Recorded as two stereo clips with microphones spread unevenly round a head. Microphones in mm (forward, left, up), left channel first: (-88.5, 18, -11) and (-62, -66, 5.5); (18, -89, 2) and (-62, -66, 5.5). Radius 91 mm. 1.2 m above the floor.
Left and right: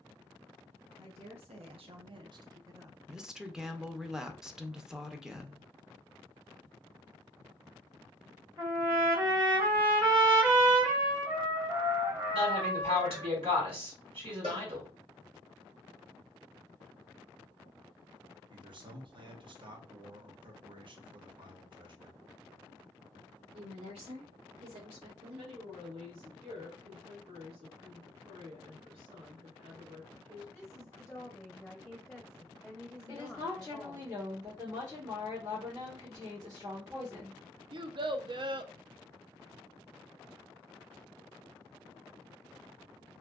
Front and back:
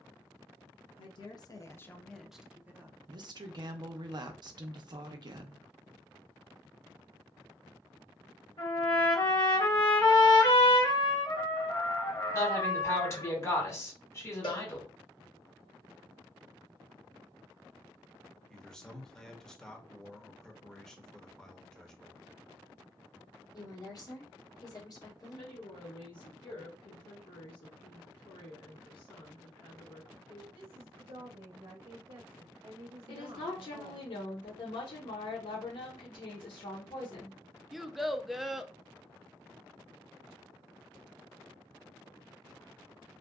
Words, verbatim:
I dare say I shall manage to keep it up. Mister Gamble relapsed into thought again. Not having the power to be a goddess, she's an idol. Either some plan to stop war or preparation for the final judgment. You were there, sir? He said respectfully. Many royal ladies of Europe, contemporaries of Queen Victoria and her son, have had the right to pay. This is the darling I gave birth to, and it is, it not, is not generally all. known that the much admired laburnum contains a strong poison. You go, girl!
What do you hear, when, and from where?
1.0 s a woman speaking: 40° right, 0.7 m; by 3.0 s 130° right, 0.8 m
3.1 s a woman speaking: 160° right, 0.5 m
8.6 s a trumpet: 35° right, 1.4 m
12.3 s a woman speaking: 65° right, 1.7 m
14.4 s a cowbell: 20° right, 1.4 m
18.5 s a man speaking: 100° right, 0.8 m
23.5 s a woman speaking: 55° right, 1.3 m
25.4 s a woman speaking: 30° right, 1.3 m
30.5 s a woman speaking: 170° right, 0.6 m
33.1 s a woman speaking: 5° right, 1.0 m
37.7 s a child speaking: 105° right, 0.5 m